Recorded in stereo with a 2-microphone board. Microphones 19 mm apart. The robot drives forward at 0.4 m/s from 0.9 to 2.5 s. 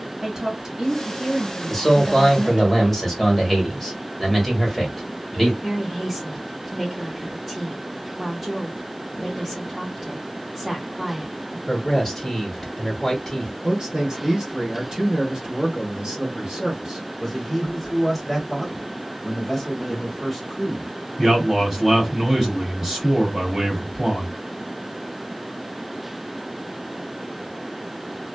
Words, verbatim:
The soul flying from the limbs has gone to Hades, lamenting her fate. Leave. Mary hastened to make her a cup of tea, while Joel, lately so talkative, sat quiet. Her breast heaved, and her white teeth. Oakes thinks these three are too nervous to work over the slippery surface. Was it he who threw us that bottle when the vessel made her first cruise? The outlaws laughed noisily and swore by way of reply.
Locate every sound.
0.2 s a woman speaking: 25° right (ahead or behind), 1.7 m; by 2.7 s 30° right (ahead or behind), 1.4 m
1.7 s a man speaking: 15° left (ahead or behind), 1.3 m; by 5.5 s 10° left (ahead or behind), 1.5 m
5.6 s a woman speaking: 5° left (ahead or behind), 1.5 m
11.7 s a man speaking: 20° left (ahead or behind), 1.2 m
13.6 s a man speaking: 35° right (ahead or behind), 1.7 m
17.2 s a man speaking: 5° left (ahead or behind), 1.3 m
21.2 s a man speaking: 15° right (ahead or behind), 1.7 m